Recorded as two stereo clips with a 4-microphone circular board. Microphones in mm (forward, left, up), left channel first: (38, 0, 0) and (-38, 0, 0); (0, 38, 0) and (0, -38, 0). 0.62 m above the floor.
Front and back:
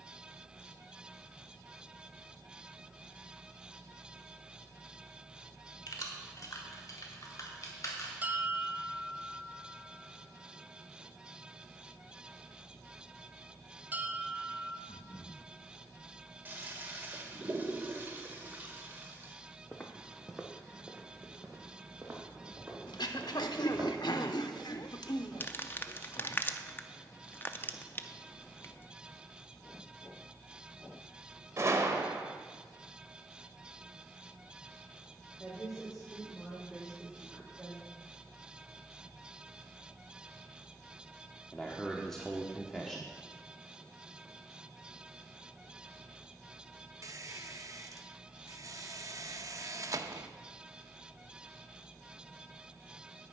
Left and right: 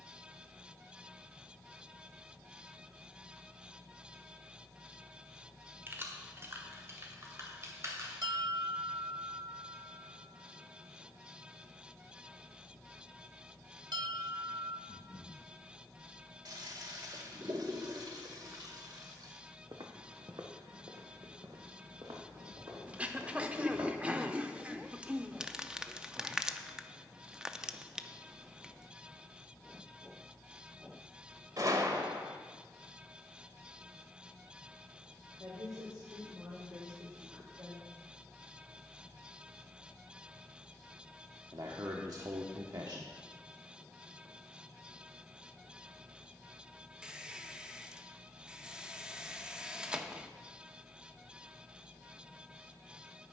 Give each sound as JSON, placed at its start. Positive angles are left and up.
{"t": 5.9, "sound": "keys jangling", "azimuth_deg": -35, "distance_m": 1.6}
{"t": 8.2, "sound": "a bell", "azimuth_deg": -115, "distance_m": 0.7}
{"t": 14.9, "sound": "breathing", "azimuth_deg": 40, "distance_m": 1.1}
{"t": 16.4, "sound": "a toilet flushing", "azimuth_deg": -120, "distance_m": 1.5}
{"t": 19.7, "sound": "footsteps", "azimuth_deg": -70, "distance_m": 1.7}
{"t": 22.9, "sound": "throat clearing", "azimuth_deg": -20, "distance_m": 0.7}
{"t": 25.4, "sound": "crumpling", "azimuth_deg": -20, "distance_m": 0.5}
{"t": 31.6, "sound": "a gunshot", "azimuth_deg": -130, "distance_m": 1.1}
{"t": 35.4, "sound": "a woman speaking", "azimuth_deg": -90, "distance_m": 2.5}
{"t": 41.5, "sound": "a man speaking", "azimuth_deg": -85, "distance_m": 1.0}
{"t": 47.0, "sound": "a squeak", "azimuth_deg": -165, "distance_m": 0.6}